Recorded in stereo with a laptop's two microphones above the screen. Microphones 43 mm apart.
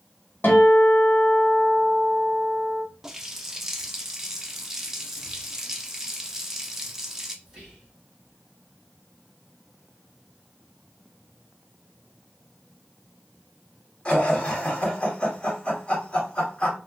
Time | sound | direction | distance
0.4 | a guitar | 55° left (ahead or behind) | 1.4 m
3.0 | a running tap | 10° right (ahead or behind) | 0.5 m
7.5 | whispering | 10° right (ahead or behind) | 1.6 m
14.1 | laughter | 20° left (ahead or behind) | 1.9 m